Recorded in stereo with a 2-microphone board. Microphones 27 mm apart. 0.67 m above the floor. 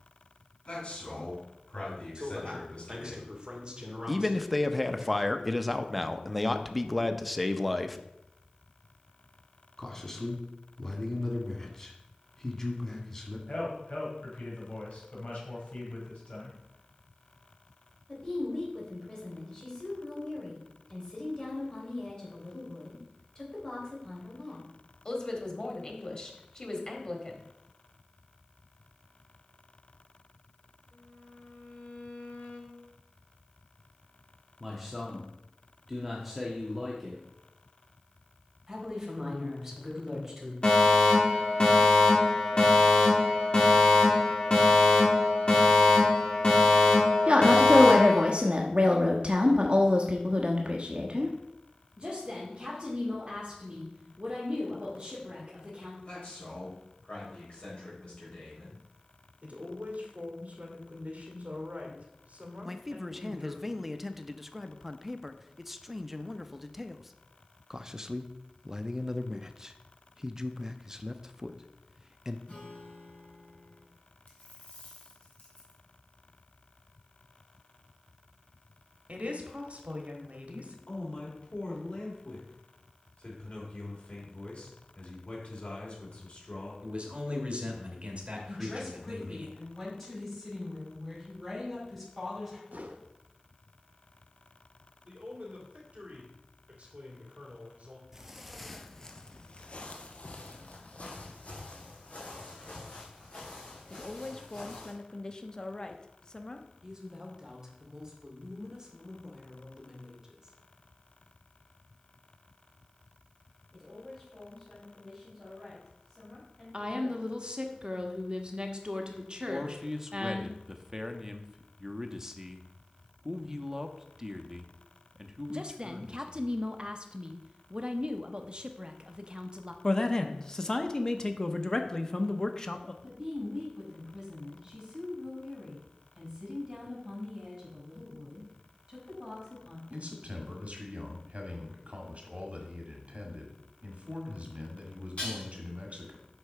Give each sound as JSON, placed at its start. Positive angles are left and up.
{"t": 0.7, "sound": "a man speaking", "side_deg": 50, "distance_m": 4.5}
{"t": 2.1, "sound": "a man speaking", "side_deg": -35, "distance_m": 1.9}
{"t": 4.1, "sound": "a man speaking", "side_deg": -5, "distance_m": 0.5}
{"t": 9.8, "sound": "a man speaking", "side_deg": 15, "distance_m": 1.7}
{"t": 13.5, "sound": "a man speaking", "side_deg": 55, "distance_m": 3.5}
{"t": 18.1, "sound": "a woman speaking", "side_deg": 25, "distance_m": 3.0}
{"t": 25.1, "sound": "a woman speaking", "side_deg": 30, "distance_m": 1.7}
{"t": 30.9, "sound": "a violin", "side_deg": 65, "distance_m": 1.3}
{"t": 34.6, "sound": "a man speaking", "side_deg": -5, "distance_m": 1.1}
{"t": 38.7, "sound": "a woman speaking", "side_deg": -10, "distance_m": 3.5}
{"t": 40.6, "sound": "a fire alarm", "side_deg": 40, "distance_m": 2.5}
{"t": 47.3, "sound": "a woman speaking", "side_deg": -45, "distance_m": 1.0}
{"t": 52.0, "sound": "a woman speaking", "side_deg": -30, "distance_m": 2.0}
{"t": 56.0, "sound": "a man speaking", "side_deg": 50, "distance_m": 4.0}
{"t": 59.4, "sound": "a woman speaking", "side_deg": -60, "distance_m": 2.5}
{"t": 62.6, "sound": "a man speaking", "side_deg": -10, "distance_m": 0.5}
{"t": 67.7, "sound": "a man speaking", "side_deg": -25, "distance_m": 0.5}
{"t": 72.5, "sound": "a guitar", "side_deg": 70, "distance_m": 5.0}
{"t": 74.3, "sound": "a dropped coin", "side_deg": 60, "distance_m": 2.0}
{"t": 79.1, "sound": "a woman speaking", "side_deg": -60, "distance_m": 1.5}
{"t": 80.9, "sound": "a man speaking", "side_deg": 60, "distance_m": 2.5}
{"t": 86.8, "sound": "a man speaking", "side_deg": -50, "distance_m": 1.7}
{"t": 88.5, "sound": "a woman speaking", "side_deg": 5, "distance_m": 4.5}
{"t": 92.7, "sound": "a whoosh", "side_deg": -80, "distance_m": 0.8}
{"t": 95.0, "sound": "a man speaking", "side_deg": -50, "distance_m": 3.0}
{"t": 98.1, "sound": "footsteps", "side_deg": -15, "distance_m": 0.8}
{"t": 103.9, "sound": "a woman speaking", "side_deg": 25, "distance_m": 0.7}
{"t": 106.8, "sound": "a woman speaking", "side_deg": -20, "distance_m": 1.9}
{"t": 113.7, "sound": "a woman speaking", "side_deg": 5, "distance_m": 3.5}
{"t": 116.7, "sound": "a woman speaking", "side_deg": -40, "distance_m": 1.1}
{"t": 119.5, "sound": "a man speaking", "side_deg": -20, "distance_m": 0.8}
{"t": 125.5, "sound": "a woman speaking", "side_deg": -40, "distance_m": 0.6}
{"t": 129.8, "sound": "a man speaking", "side_deg": 20, "distance_m": 0.7}
{"t": 133.0, "sound": "a woman speaking", "side_deg": -20, "distance_m": 4.0}
{"t": 139.9, "sound": "a man speaking", "side_deg": -60, "distance_m": 1.6}
{"t": 145.2, "sound": "dishes clattering", "side_deg": 50, "distance_m": 4.0}